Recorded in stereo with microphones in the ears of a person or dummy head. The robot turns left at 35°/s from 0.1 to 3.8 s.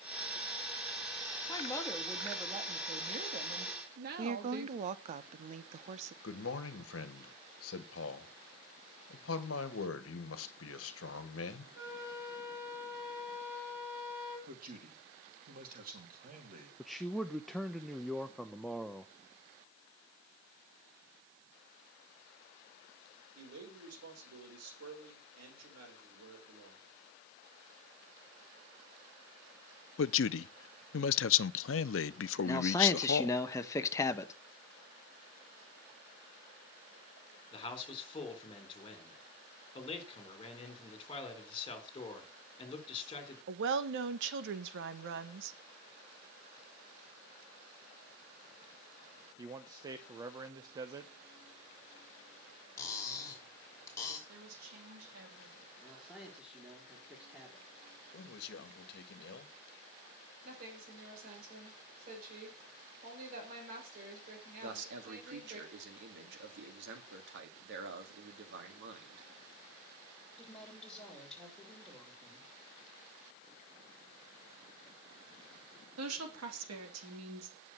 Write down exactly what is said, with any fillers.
My mother would never let me go near them, and now We are going they... to walk up and leave the horses. Good morning, friend, said Paul. Upon my word, you must be a strong man. But Judy, you must have some plan later. But she would return to New York on the morrow. He laid the responsibility squarely and dramatically where it belonged. But Judy, we must have some plan laid before now we reach the hall. Now scientists, you know, have fixed habit. The house was full from end to end. A latecomer ran in from the twilight of the south door and looked distracted. A well-known children's rhyme runs. You want to stay forever in this desert? There was change everywhere. Now scientists, you know, have fixed habit. When was your uncle taken ill? Nothing, Signora Samson, said she. Only that my master is breaking out. Thus every creature is an image of the exemplar type thereof in the divine mind. Did Madame desire to have the window open? Social prosperity means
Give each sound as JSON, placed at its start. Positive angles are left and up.
{"t": 1.5, "sound": "a woman speaking", "azimuth_deg": 20, "distance_m": 1.8}
{"t": 4.2, "sound": "a woman speaking", "side_deg": -35, "distance_m": 0.7}
{"t": 6.2, "sound": "a man speaking", "side_deg": 70, "distance_m": 1.5}
{"t": 11.8, "sound": "a flute", "side_deg": -20, "distance_m": 7.5}
{"t": 14.5, "sound": "a man speaking", "side_deg": -40, "distance_m": 2.0}
{"t": 16.8, "sound": "a man speaking", "side_deg": 0, "distance_m": 0.7}
{"t": 23.4, "sound": "a man speaking", "side_deg": -80, "distance_m": 5.0}
{"t": 30.0, "sound": "a man speaking", "side_deg": 65, "distance_m": 0.6}
{"t": 32.4, "sound": "a man speaking", "side_deg": 15, "distance_m": 1.1}
{"t": 37.5, "sound": "a man speaking", "side_deg": 25, "distance_m": 4.0}
{"t": 43.5, "sound": "a woman speaking", "side_deg": -60, "distance_m": 1.2}
{"t": 49.4, "sound": "a man speaking", "side_deg": -15, "distance_m": 0.7}
{"t": 52.8, "sound": "cutlery clinking", "side_deg": 15, "distance_m": 3.0}
{"t": 54.3, "sound": "a woman speaking", "side_deg": -75, "distance_m": 5.0}
{"t": 55.8, "sound": "a man speaking", "side_deg": -5, "distance_m": 3.5}
{"t": 58.1, "sound": "a man speaking", "side_deg": 60, "distance_m": 1.7}
{"t": 60.4, "sound": "a woman speaking", "side_deg": -55, "distance_m": 5.5}
{"t": 64.6, "sound": "a man speaking", "side_deg": -55, "distance_m": 2.0}
{"t": 70.4, "sound": "a woman speaking", "side_deg": 0, "distance_m": 6.5}
{"t": 76.0, "sound": "a woman speaking", "side_deg": -85, "distance_m": 3.0}